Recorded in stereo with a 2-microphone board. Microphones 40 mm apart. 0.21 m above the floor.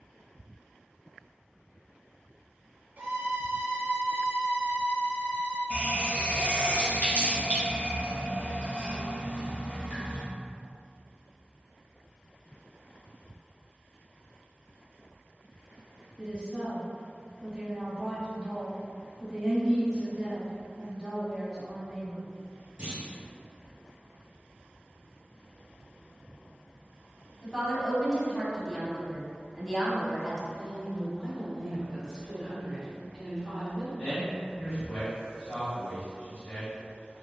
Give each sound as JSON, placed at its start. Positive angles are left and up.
{"t": 3.0, "sound": "a violin", "side_deg": -55, "distance_m": 0.6}
{"t": 5.7, "sound": "a running tap", "side_deg": 50, "distance_m": 1.0}
{"t": 16.2, "sound": "a woman speaking", "side_deg": -15, "distance_m": 1.9}
{"t": 22.8, "sound": "a clunk", "side_deg": -40, "distance_m": 1.4}
{"t": 27.4, "sound": "a woman speaking", "side_deg": 0, "distance_m": 1.1}
{"t": 30.5, "sound": "a woman speaking", "side_deg": 5, "distance_m": 1.9}
{"t": 34.0, "sound": "a man speaking", "side_deg": 20, "distance_m": 1.5}